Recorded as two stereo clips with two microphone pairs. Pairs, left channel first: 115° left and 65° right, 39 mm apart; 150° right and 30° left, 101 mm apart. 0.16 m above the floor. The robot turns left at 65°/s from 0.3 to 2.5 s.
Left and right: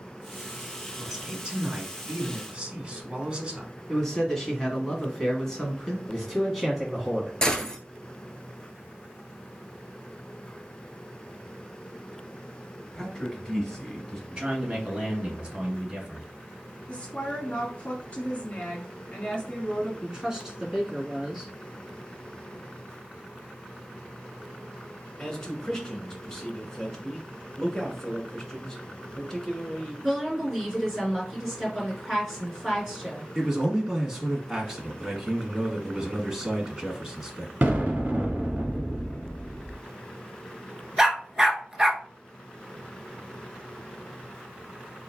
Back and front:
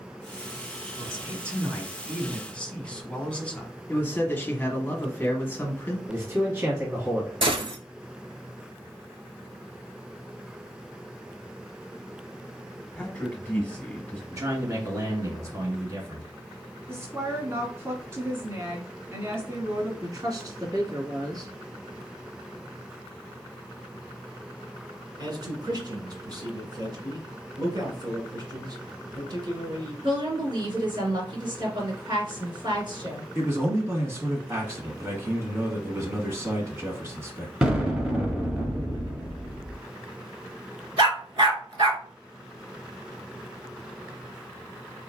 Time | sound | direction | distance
1.0 | a man speaking | 15° left | 1.3 m
3.9 | a man speaking | 175° left | 1.3 m
6.1 | a man speaking | 25° left | 1.2 m
7.4 | a gunshot | 45° left | 0.8 m
12.9 | a man speaking | 160° left | 1.3 m
14.3 | a man speaking | 15° right | 1.7 m
16.9 | a woman speaking | 75° left | 1.5 m
20.0 | a woman speaking | straight ahead | 1.9 m
25.2 | a man speaking | 40° left | 1.7 m
30.0 | a woman speaking | 15° left | 2.5 m
33.4 | a man speaking | straight ahead | 1.2 m
37.6 | an explosion | 50° right | 1.4 m
41.0 | a dog barking | 10° left | 0.8 m